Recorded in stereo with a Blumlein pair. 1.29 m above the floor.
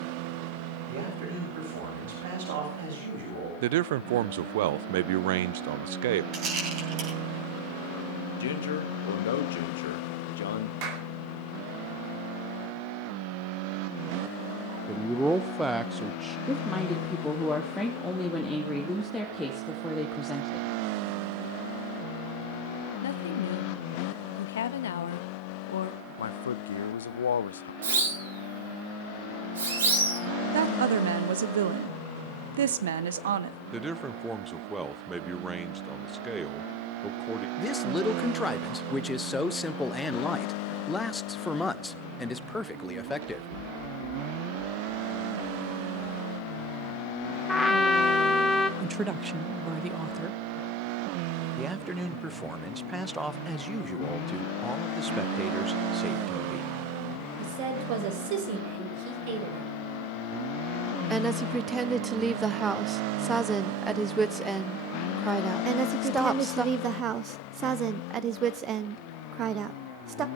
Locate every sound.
0.9 s a man speaking: 55° right, 8 m
3.6 s a man speaking: 55° right, 0.6 m
6.3 s a rattle: 35° right, 6 m
8.4 s a man speaking: 60° left, 1.6 m
10.8 s a clap: 40° right, 4.5 m
14.9 s a man speaking: 5° right, 0.8 m
16.5 s a woman speaking: 5° left, 2.5 m
23.0 s a woman speaking: 65° left, 1.5 m
26.2 s a man speaking: 65° left, 0.6 m
27.8 s a siren: 70° right, 9.5 m
30.5 s a woman speaking: 60° right, 0.8 m
33.7 s a man speaking: 10° right, 1.0 m
37.6 s a man speaking: 10° left, 1.0 m
43.0 s running footsteps: 60° right, 8.5 m
47.5 s a trumpet: 5° left, 1.6 m
48.8 s a man speaking: 15° right, 0.7 m
51.6 s a man speaking: 10° right, 0.8 m
57.4 s a woman speaking: 45° right, 5 m
61.1 s a woman speaking: 10° right, 0.9 m
65.7 s a woman speaking: 30° right, 0.7 m